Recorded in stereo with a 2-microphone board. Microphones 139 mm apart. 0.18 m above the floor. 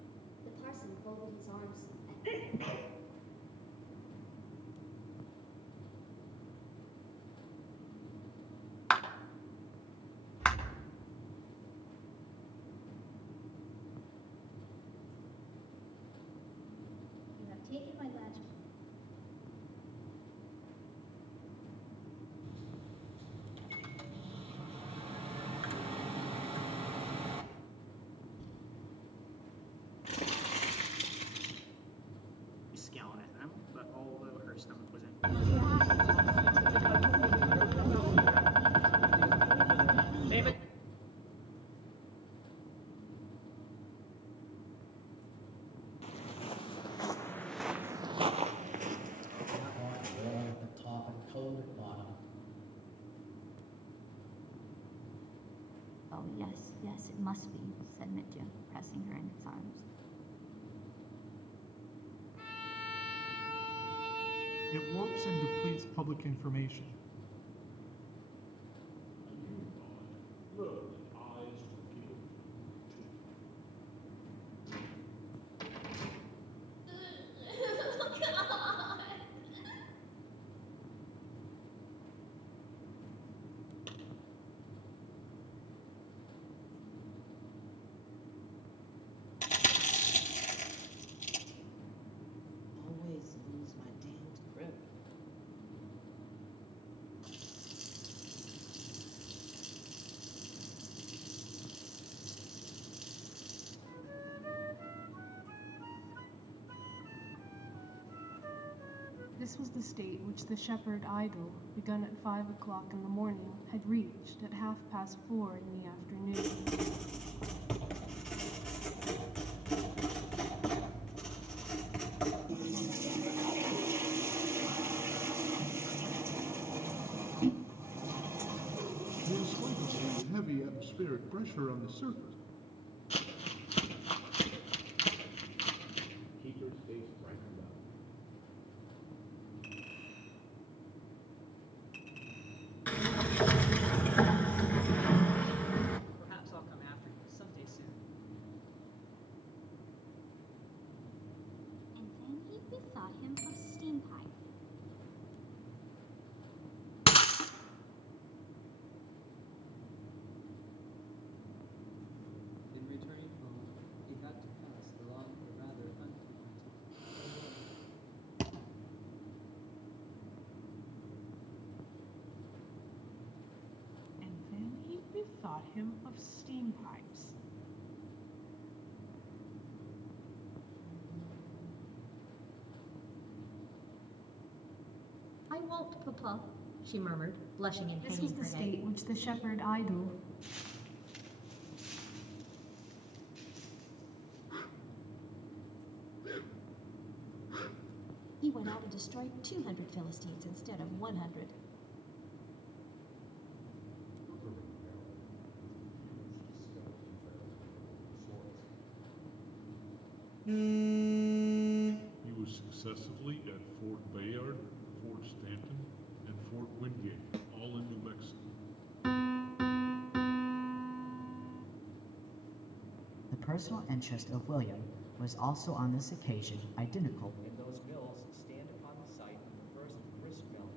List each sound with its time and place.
0.5 s a woman speaking: 50° left (ahead or behind), 7.5 m; by 2.1 s 30° left (ahead or behind), 8.5 m
2.2 s a sneeze: 55° left (ahead or behind), 2.0 m
8.9 s a clap: 5° left (ahead or behind), 1.4 m
10.4 s breathing: 55° right (ahead or behind), 9 m
17.4 s a woman speaking: 80° right, 8 m
22.4 s a microwave: 50° right (ahead or behind), 2 m
28.4 s crumpling: 55° left (ahead or behind), 5.5 m
32.7 s a man speaking: 5° right (ahead or behind), 2 m
35.2 s tapping: 45° right (ahead or behind), 0.5 m
46.0 s footsteps: 50° left (ahead or behind), 3 m; by 50.5 s 90° right, 4 m
49.5 s a man speaking: 65° right (ahead or behind), 7 m
56.1 s a woman speaking: 15° right (ahead or behind), 1.4 m
62.4 s a violin: 10° right (ahead or behind), 8.5 m
64.7 s a man speaking: 20° left (ahead or behind), 1.2 m
69.3 s a man speaking: centre (ahead or behind), 5.5 m
74.7 s a cupboard door: 30° left (ahead or behind), 6 m
76.9 s crying: 35° right (ahead or behind), 6.5 m
83.9 s a clap: 70° right (ahead or behind), 3 m
89.4 s chewing: 70° left (ahead or behind), 1.9 m
92.8 s a woman speaking: 5° right (ahead or behind), 3.5 m
97.2 s a running tap: 5° right (ahead or behind), 1.4 m
103.9 s a flute: 25° right (ahead or behind), 0.7 m
109.4 s a woman speaking: 25° right (ahead or behind), 1.0 m
116.3 s writing: 5° left (ahead or behind), 4.5 m
122.5 s a toilet flushing: 20° right (ahead or behind), 0.7 m
129.2 s a man speaking: 40° right (ahead or behind), 1.9 m
133.1 s crumpling: 50° left (ahead or behind), 2 m
136.3 s a man speaking: 55° right (ahead or behind), 4 m
139.6 s a clink: 65° right (ahead or behind), 3 m
142.9 s a sliding door: 10° left (ahead or behind), 1.3 m
146.2 s a man speaking: 30° left (ahead or behind), 2.5 m
151.9 s a woman speaking: 35° right (ahead or behind), 1.3 m
153.4 s a bell: 40° left (ahead or behind), 2 m
157.1 s breaking glass: 45° left (ahead or behind), 1.0 m
162.7 s a man speaking: 40° right (ahead or behind), 3.5 m
166.9 s snoring: 45° right (ahead or behind), 9 m
168.4 s a thud: 70° right (ahead or behind), 1.5 m
174.2 s a woman speaking: 10° right (ahead or behind), 1.5 m
180.8 s a phone buzzing: 70° right (ahead or behind), 10 m
185.5 s a woman speaking: 30° right (ahead or behind), 1.6 m
188.0 s a woman speaking: 15° left (ahead or behind), 1.5 m
190.4 s footsteps: 5° right (ahead or behind), 8 m; by 194.4 s centre (ahead or behind), 12 m
194.5 s a whoosh: 35° left (ahead or behind), 0.9 m
198.4 s a woman speaking: 35° left (ahead or behind), 1.3 m
204.3 s a man speaking: 30° right (ahead or behind), 5 m
210.4 s a phone buzzing: 75° right (ahead or behind), 5 m
212.2 s a man speaking: 40° right (ahead or behind), 2 m
217.3 s a snare drum: 55° right (ahead or behind), 0.8 m
219.0 s a piano: 5° right (ahead or behind), 0.8 m
223.3 s a man speaking: 25° left (ahead or behind), 1.2 m
227.4 s a man speaking: 60° left (ahead or behind), 3 m